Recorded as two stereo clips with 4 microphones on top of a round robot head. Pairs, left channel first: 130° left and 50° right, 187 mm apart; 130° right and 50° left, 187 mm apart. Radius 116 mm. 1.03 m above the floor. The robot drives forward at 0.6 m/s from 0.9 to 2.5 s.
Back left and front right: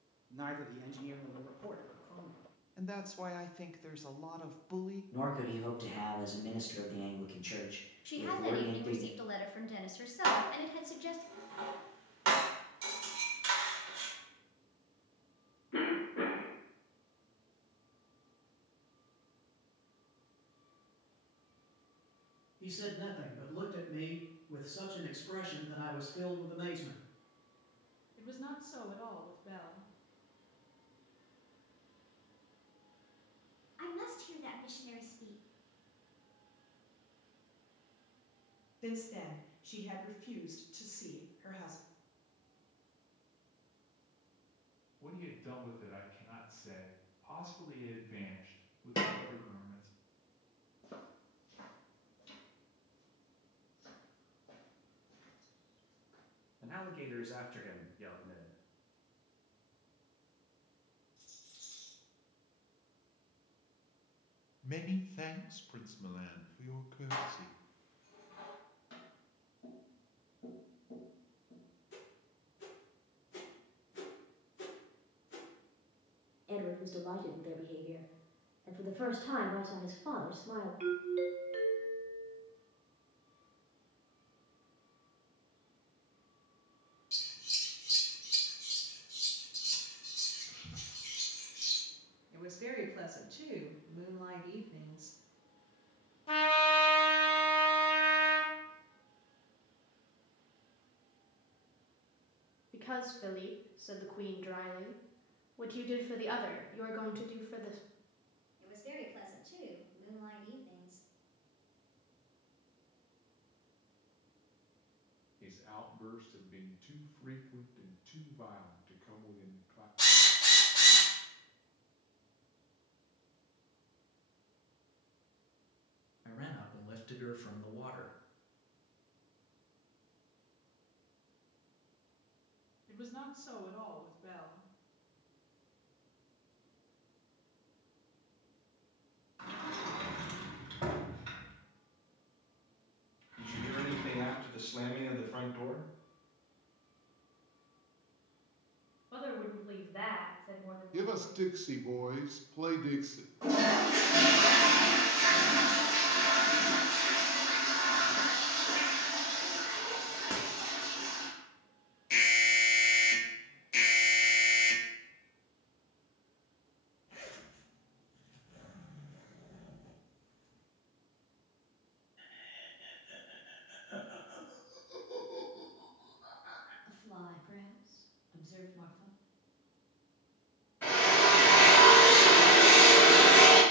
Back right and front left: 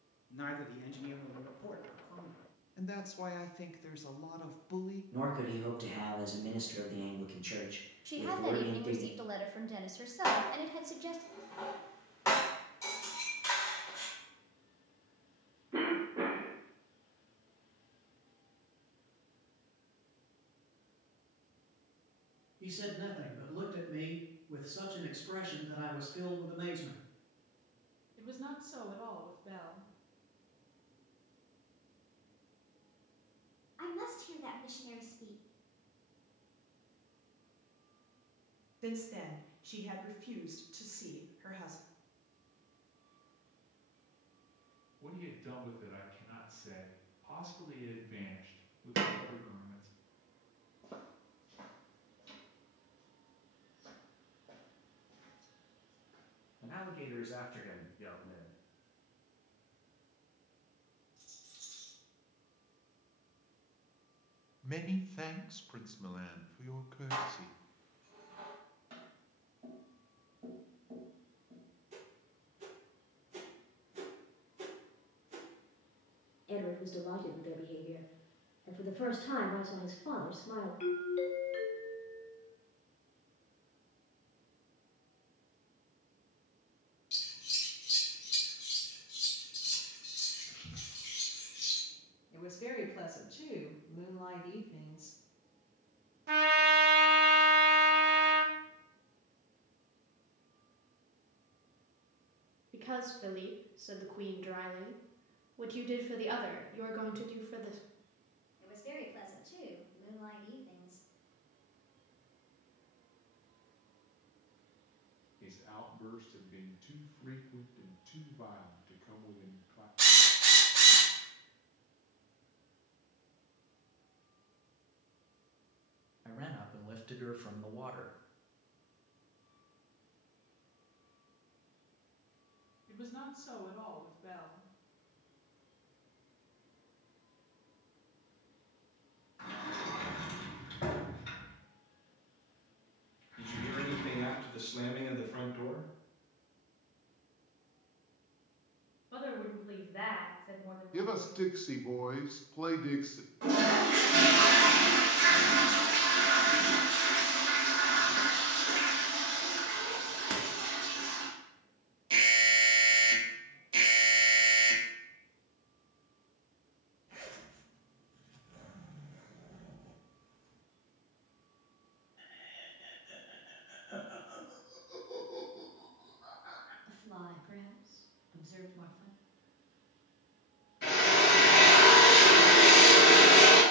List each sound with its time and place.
0.3 s a man speaking: 120° right, 0.6 m; by 2.4 s 155° right, 1.3 m
2.8 s a woman speaking: 145° right, 0.6 m
5.1 s a man speaking: 85° left, 2 m
8.1 s a woman speaking: 120° left, 0.7 m
10.2 s dishes clattering: 55° right, 0.8 m
15.7 s a cough: 120° left, 1.5 m
22.6 s a man speaking: 90° left, 2.5 m
28.2 s a woman speaking: 85° left, 0.8 m
33.8 s a woman speaking: 155° left, 1.3 m
38.8 s a woman speaking: 80° left, 1.3 m
45.0 s a man speaking: 55° left, 2 m
49.0 s a snare drum: 65° left, 0.6 m
50.8 s footsteps: 160° left, 1.2 m; by 56.2 s 95° left, 3.5 m
56.6 s a man speaking: 135° right, 1.0 m
61.2 s a rattle: 90° left, 2.5 m
64.6 s a man speaking: 145° left, 0.6 m
67.1 s dishes clattering: 90° left, 1.2 m
68.9 s tapping: 105° left, 2.5 m
71.9 s a whoosh: 100° left, 1.1 m
76.5 s a woman speaking: 130° right, 2.0 m
80.8 s a doorbell: 90° right, 0.9 m
87.1 s scissors: 155° right, 1.2 m
92.3 s a woman speaking: 70° right, 0.8 m
96.3 s a trumpet: 75° left, 0.8 m
102.7 s a woman speaking: 55° left, 0.9 m
108.6 s a woman speaking: 110° right, 1.8 m
115.4 s a man speaking: 145° right, 1.1 m
120.0 s a drill: 65° left, 1.1 m
126.2 s a man speaking: 130° left, 0.8 m
132.9 s a woman speaking: 160° right, 1.9 m
139.4 s a sliding door: 105° right, 2.5 m
143.4 s a man speaking: 150° right, 2 m
149.1 s a woman speaking: 160° right, 1.7 m
150.9 s a man speaking: 50° right, 0.6 m
153.4 s a toilet flushing: 25° left, 0.9 m
160.3 s a door slam: 30° left, 0.6 m
162.1 s an alarm: 110° left, 0.6 m
167.1 s a zipper: 80° left, 1.1 m
172.2 s laughter: 160° left, 1.4 m
176.8 s a woman speaking: 65° left, 1.7 m
180.8 s a drill: 150° right, 1.5 m